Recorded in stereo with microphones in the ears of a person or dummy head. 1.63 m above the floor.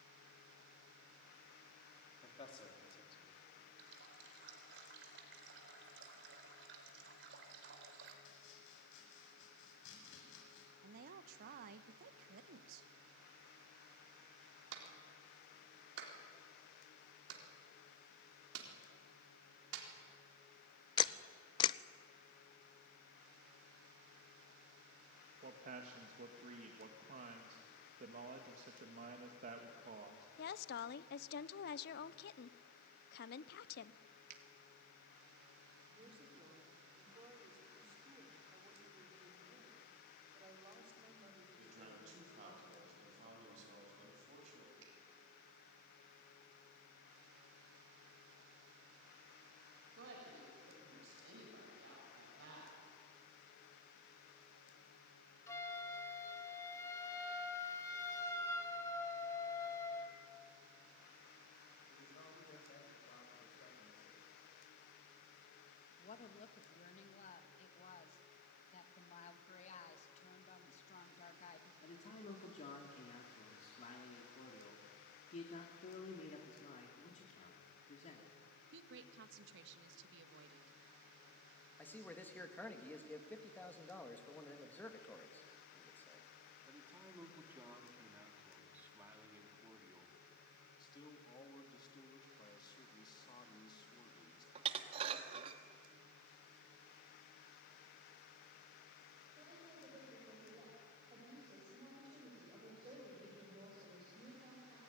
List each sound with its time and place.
2.2 s a man speaking: 30° left (ahead or behind), 4 m
3.8 s a running tap: 70° right (ahead or behind), 4 m
8.2 s chopping: 75° left (ahead or behind), 8 m
10.8 s a woman speaking: 55° right (ahead or behind), 1.0 m
14.7 s a clap: 85° right, 4 m
21.0 s a camera shutter: 30° left (ahead or behind), 0.6 m
25.4 s a man speaking: 45° right (ahead or behind), 2 m
30.4 s a woman speaking: 60° left (ahead or behind), 0.8 m
34.3 s a finger snap: 50° right (ahead or behind), 2.5 m
35.9 s a woman speaking: 25° right (ahead or behind), 4.5 m
41.6 s a man speaking: 45° right (ahead or behind), 9.5 m
44.8 s a finger snap: 70° right (ahead or behind), 7.5 m
50.0 s a woman speaking: 70° right (ahead or behind), 6.5 m
55.5 s a flute: 20° left (ahead or behind), 2 m
61.9 s a man speaking: 50° left (ahead or behind), 6.5 m
66.0 s a woman speaking: 40° left (ahead or behind), 2 m
71.8 s a man speaking: 40° left (ahead or behind), 3 m
78.7 s a woman speaking: 70° right (ahead or behind), 1.8 m
81.8 s a man speaking: 10° left (ahead or behind), 2 m
86.7 s a man speaking: 10° right (ahead or behind), 3.5 m
90.8 s a man speaking: 25° left (ahead or behind), 3 m
94.5 s dishes clattering: 35° right (ahead or behind), 1.7 m
99.4 s a woman speaking: 25° right (ahead or behind), 7.5 m